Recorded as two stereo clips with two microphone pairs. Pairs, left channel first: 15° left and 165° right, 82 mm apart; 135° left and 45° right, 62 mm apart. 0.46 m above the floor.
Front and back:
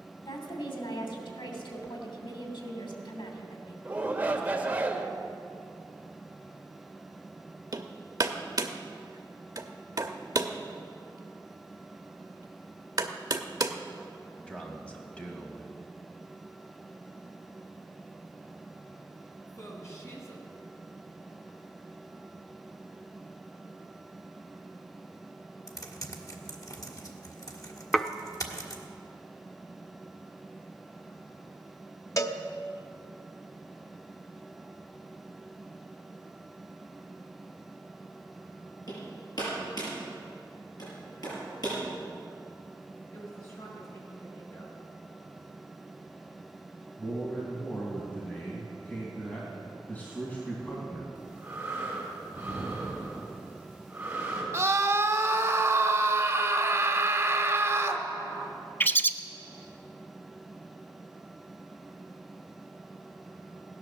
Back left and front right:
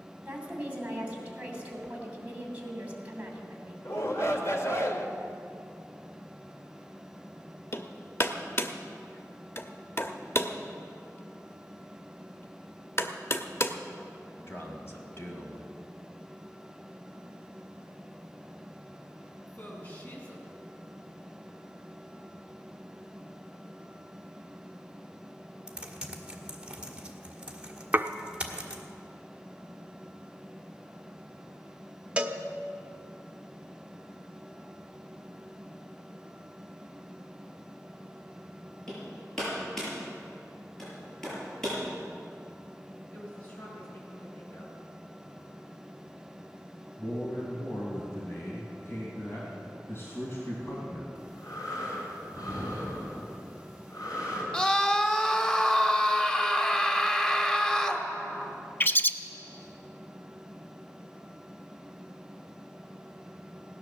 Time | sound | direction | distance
0.2 | a woman speaking | 20° left | 3 m
3.9 | a shout | 130° left | 1.8 m
7.7 | hammering | 170° left | 0.9 m
14.4 | a man speaking | 90° left | 2.5 m
19.5 | a woman speaking | 75° left | 4 m
25.7 | typing on a keyboard | 20° left | 1.5 m
27.9 | dishes clattering | 65° right | 0.5 m
32.2 | a cowbell | 15° left | 0.8 m
38.9 | hammering | 50° left | 6.5 m
43.1 | a woman speaking | 70° left | 6 m
47.0 | a man speaking | 85° left | 3 m
51.1 | breathing | 125° left | 4.5 m
54.5 | a scream | 160° right | 1.4 m
58.8 | a bird | 80° left | 0.6 m